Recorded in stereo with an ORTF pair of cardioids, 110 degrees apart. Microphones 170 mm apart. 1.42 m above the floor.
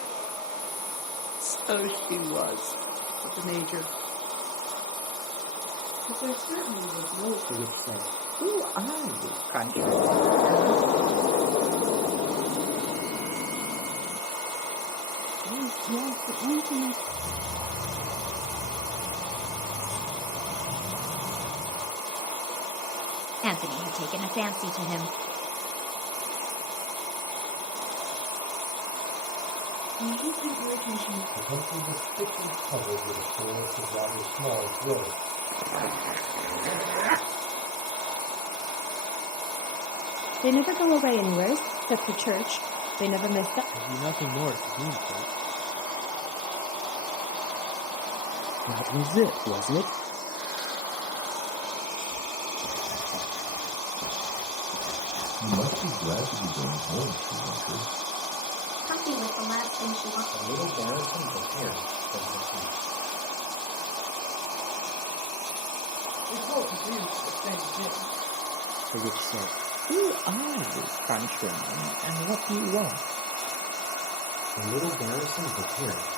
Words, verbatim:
So she was with the Major. But there certainly was no, she would say, who are you, country? Yes, yes, the infinite. Anthony had taken a fancy to him. When he sent your attention, the country was thickly covered with a forest of rather small growth. They never go away anywhere, except for church. They never miss that. There'll be nothing more to communicate. That was it, wasn't it? You must be glad to be going home, she wondered. Puppy was the last thing she wanted. A little garrison of hair from her feet. It's all to do with the same thing. The witch said, who are you, countryman, and what do you want? A little garrison of hair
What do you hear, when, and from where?
1.4 s a woman speaking: 70° left, 1.0 m
6.1 s a woman speaking: 50° left, 2.5 m
7.5 s a man speaking: 10° right, 1.3 m
9.8 s an explosion: 50° left, 0.7 m
15.4 s a woman speaking: 25° right, 0.6 m
17.1 s keys jangling: 70° left, 3 m
23.4 s a woman speaking: straight ahead, 0.8 m
30.0 s a woman speaking: 40° left, 4.5 m
31.4 s a man speaking: 45° right, 3 m
35.5 s a zipper: 60° right, 0.7 m
40.4 s a woman speaking: 45° left, 0.8 m
43.7 s a man speaking: 30° left, 0.5 m
48.7 s a man speaking: 45° left, 0.6 m
52.1 s writing: 65° left, 4 m
55.4 s a man speaking: 15° left, 3 m
58.9 s a woman speaking: 45° left, 4.5 m
60.3 s a man speaking: 40° left, 4.5 m
66.3 s a woman speaking: 65° left, 2.5 m
68.9 s a man speaking: 45° right, 0.7 m
74.6 s a man speaking: 30° left, 1.9 m